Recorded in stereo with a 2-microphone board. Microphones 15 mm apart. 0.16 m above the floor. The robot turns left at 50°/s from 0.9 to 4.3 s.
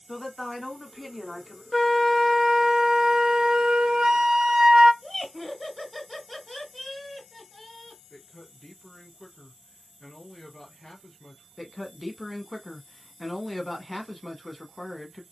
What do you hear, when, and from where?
0.1 s a woman speaking: 20° left (ahead or behind), 1.3 m; by 1.6 s 10° left (ahead or behind), 1.3 m
1.7 s a flute: 15° left, 0.5 m; by 4.9 s 115° right, 0.5 m
5.0 s laughter: 5° left (ahead or behind), 1.2 m
8.1 s a man speaking: 50° left (ahead or behind), 3.5 m
11.6 s a man speaking: 20° left (ahead or behind), 1.0 m